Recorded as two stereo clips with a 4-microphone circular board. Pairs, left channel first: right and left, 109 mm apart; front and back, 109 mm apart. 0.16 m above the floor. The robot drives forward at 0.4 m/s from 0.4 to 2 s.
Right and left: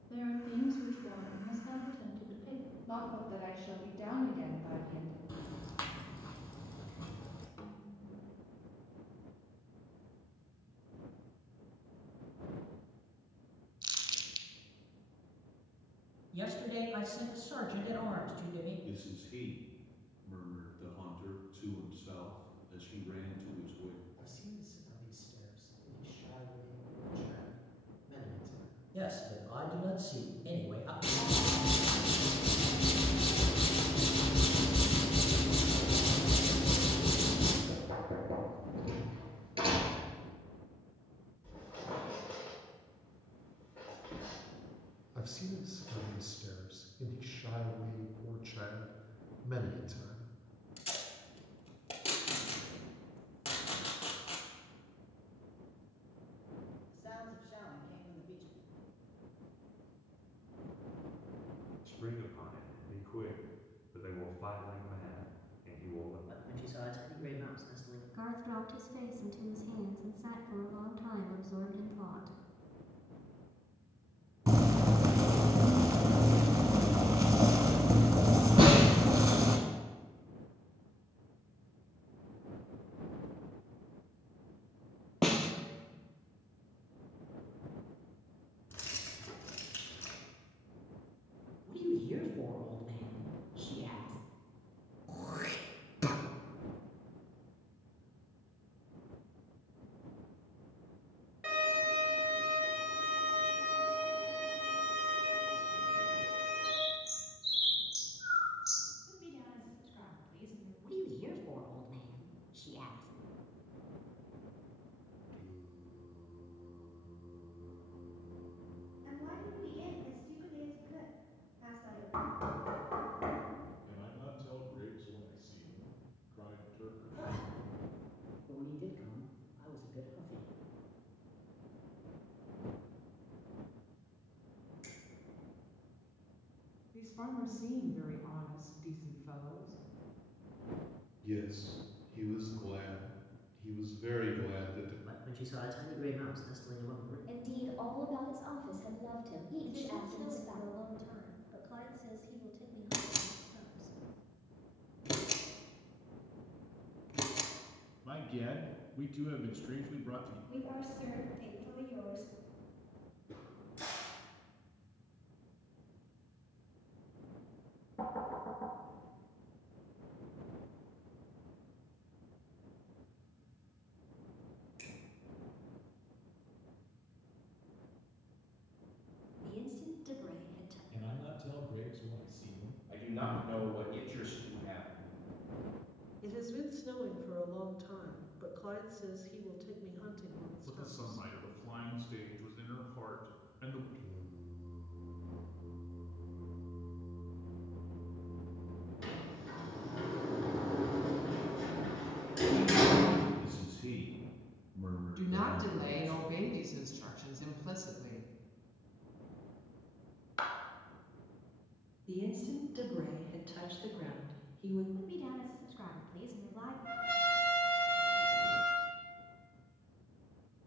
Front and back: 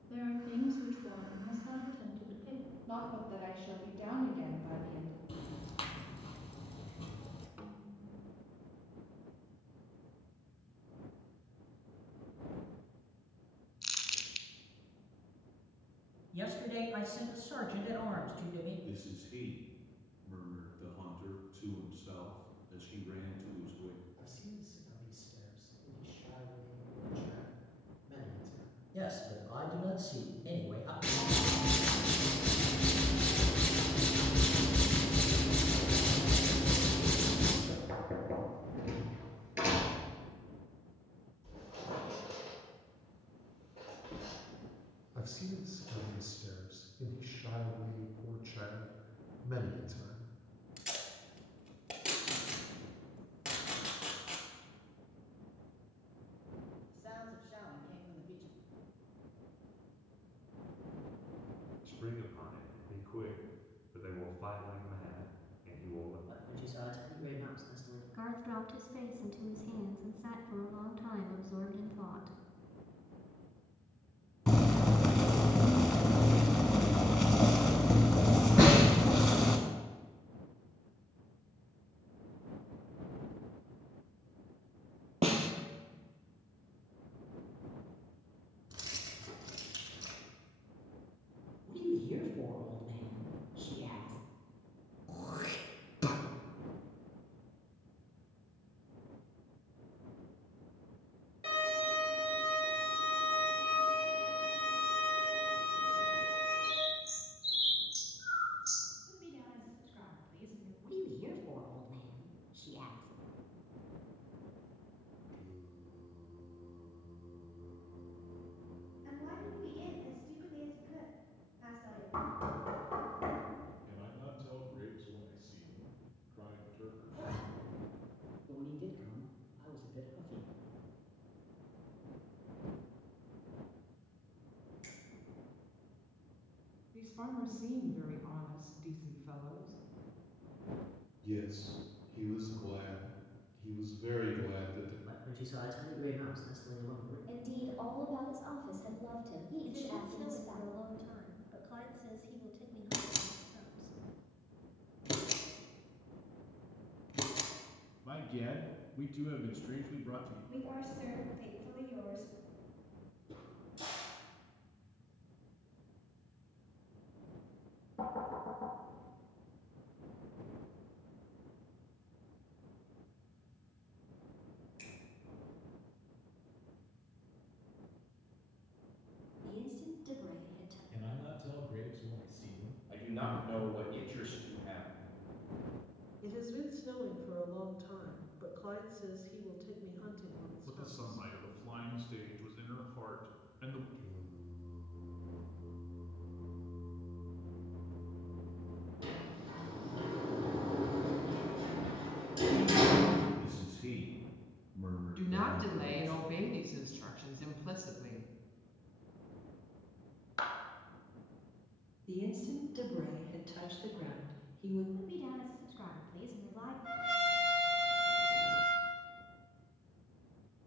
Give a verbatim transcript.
There are things which one must not attempt to depict. Not but that I shall be down again by the end of the evening. Yesterday I sent a sergeant at arms to Nibby. This is he, murmured the hunter to himself as he ran to his wig. I've seen him sit on these stairs, maybe shadowing or chatting, many a time. Yes, but I do not see any way out. I've seen him sit on these stairs, and he shy away, poor child, many a time. Sounds of shouting came from the kitchen. Spring upon him, and be quick, for they will fight like mad, and he will look. At Countryside, the grey mountains nestling. Garth dropped his face into his hands and sat for a long time absorbed in thought. What are you here for, old man? She asked. Put me down as a subscriber, please. What are you here for, old man? She asked. I'm winding you in as stupidly as you could. Half cellular. Can I not tell Griggs when I see him? Cried Turker. But when he did come, I was a good huffy. These farmers seem very honest, decent fellows. Yes, he was glad. He was very glad that the flat countryside, tiny grey mountains nestling among the rich. Indeed, all about his office had loved him, each after his fashion. For a long time, but Clive says he will take me home when he comes. My gad, we too have been strangely brought together. We are, sir, faithfully yours. The instant Debray had touched. Can I not tell Griggs when I see him? I do not know what interest you have in him. It has been snowing for a long time, but Clyde says he will take me hunting when it stops. With the sunlight of the flying stage was in her heart, and the... This is he, murmured. Do not delay and obey these instructions implicitly. The instant Debray had touched the ground, he would put me down as a subscriber, please, and reply.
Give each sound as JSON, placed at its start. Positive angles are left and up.
{"t": 0.1, "sound": "a woman speaking", "azimuth_deg": -75, "distance_m": 1.9}
{"t": 2.9, "sound": "a woman speaking", "azimuth_deg": -135, "distance_m": 2.5}
{"t": 5.3, "sound": "ticking", "azimuth_deg": -35, "distance_m": 0.8}
{"t": 7.6, "sound": "a snare drum", "azimuth_deg": -115, "distance_m": 0.9}
{"t": 13.8, "sound": "crumpling", "azimuth_deg": 90, "distance_m": 0.5}
{"t": 16.3, "sound": "a man speaking", "azimuth_deg": 130, "distance_m": 1.5}
{"t": 18.8, "sound": "a man speaking", "azimuth_deg": -125, "distance_m": 2.5}
{"t": 24.2, "sound": "a man speaking", "azimuth_deg": -130, "distance_m": 3.0}
{"t": 28.9, "sound": "a man speaking", "azimuth_deg": 150, "distance_m": 2.0}
{"t": 31.0, "sound": "a whoosh", "azimuth_deg": -75, "distance_m": 1.0}
{"t": 37.7, "sound": "knocking", "azimuth_deg": 120, "distance_m": 2.5}
{"t": 41.4, "sound": "a squeak", "azimuth_deg": -165, "distance_m": 2.5}
{"t": 45.1, "sound": "a man speaking", "azimuth_deg": 165, "distance_m": 1.1}
{"t": 50.8, "sound": "tape being pulled", "azimuth_deg": -95, "distance_m": 1.2}
{"t": 56.9, "sound": "a man speaking", "azimuth_deg": -125, "distance_m": 1.8}
{"t": 61.9, "sound": "a man speaking", "azimuth_deg": -115, "distance_m": 1.2}
{"t": 66.3, "sound": "a man speaking", "azimuth_deg": -170, "distance_m": 2.0}
{"t": 68.1, "sound": "a woman speaking", "azimuth_deg": 110, "distance_m": 1.2}
{"t": 74.5, "sound": "boiling", "azimuth_deg": 80, "distance_m": 0.8}
{"t": 78.6, "sound": "a snare drum", "azimuth_deg": 125, "distance_m": 3.0}
{"t": 85.2, "sound": "a snare drum", "azimuth_deg": -175, "distance_m": 0.9}
{"t": 88.7, "sound": "keys jangling", "azimuth_deg": -150, "distance_m": 0.9}
{"t": 91.7, "sound": "a woman speaking", "azimuth_deg": 170, "distance_m": 2.0}
{"t": 95.1, "sound": "throat clearing", "azimuth_deg": -40, "distance_m": 0.8}
{"t": 101.4, "sound": "a violin", "azimuth_deg": 165, "distance_m": 3.0}
{"t": 106.6, "sound": "a bird", "azimuth_deg": 180, "distance_m": 1.7}
{"t": 109.0, "sound": "a woman speaking", "azimuth_deg": -110, "distance_m": 3.0}
{"t": 110.8, "sound": "a woman speaking", "azimuth_deg": -170, "distance_m": 1.1}
{"t": 115.3, "sound": "singing", "azimuth_deg": 155, "distance_m": 1.5}
{"t": 119.0, "sound": "a woman speaking", "azimuth_deg": 135, "distance_m": 3.5}
{"t": 122.1, "sound": "knocking", "azimuth_deg": 155, "distance_m": 3.0}
{"t": 123.9, "sound": "a man speaking", "azimuth_deg": -125, "distance_m": 2.0}
{"t": 127.1, "sound": "a zipper", "azimuth_deg": -160, "distance_m": 2.5}
{"t": 128.5, "sound": "a man speaking", "azimuth_deg": -150, "distance_m": 2.5}
{"t": 134.8, "sound": "a finger snap", "azimuth_deg": 145, "distance_m": 2.5}
{"t": 136.9, "sound": "a woman speaking", "azimuth_deg": -120, "distance_m": 1.1}
{"t": 141.2, "sound": "a man speaking", "azimuth_deg": 170, "distance_m": 2.5}
{"t": 145.1, "sound": "a man speaking", "azimuth_deg": 180, "distance_m": 1.4}
{"t": 147.3, "sound": "a woman speaking", "azimuth_deg": 180, "distance_m": 3.0}
{"t": 149.6, "sound": "a woman speaking", "azimuth_deg": 115, "distance_m": 1.2}
{"t": 152.9, "sound": "a camera shutter", "azimuth_deg": -45, "distance_m": 0.8}
{"t": 158.1, "sound": "a man speaking", "azimuth_deg": 0, "distance_m": 1.1}
{"t": 160.5, "sound": "a woman speaking", "azimuth_deg": -115, "distance_m": 3.5}
{"t": 163.3, "sound": "a crack", "azimuth_deg": -160, "distance_m": 1.9}
{"t": 168.0, "sound": "knocking", "azimuth_deg": -40, "distance_m": 1.6}
{"t": 174.8, "sound": "a finger snap", "azimuth_deg": 145, "distance_m": 2.0}
{"t": 179.4, "sound": "a woman speaking", "azimuth_deg": -175, "distance_m": 1.7}
{"t": 180.9, "sound": "a man speaking", "azimuth_deg": -110, "distance_m": 3.0}
{"t": 182.9, "sound": "a man speaking", "azimuth_deg": 145, "distance_m": 3.5}
{"t": 186.2, "sound": "a woman speaking", "azimuth_deg": 180, "distance_m": 1.1}
{"t": 190.7, "sound": "a man speaking", "azimuth_deg": -115, "distance_m": 1.1}
{"t": 193.9, "sound": "singing", "azimuth_deg": -165, "distance_m": 3.0}
{"t": 199.0, "sound": "a sliding door", "azimuth_deg": -170, "distance_m": 1.7}
{"t": 203.3, "sound": "a man speaking", "azimuth_deg": 115, "distance_m": 2.5}
{"t": 205.2, "sound": "a woman speaking", "azimuth_deg": 115, "distance_m": 1.3}
{"t": 210.4, "sound": "a clap", "azimuth_deg": -50, "distance_m": 1.4}
{"t": 212.1, "sound": "a woman speaking", "azimuth_deg": 160, "distance_m": 2.5}
{"t": 214.9, "sound": "a woman speaking", "azimuth_deg": -40, "distance_m": 1.2}
{"t": 216.8, "sound": "a trumpet", "azimuth_deg": -100, "distance_m": 1.2}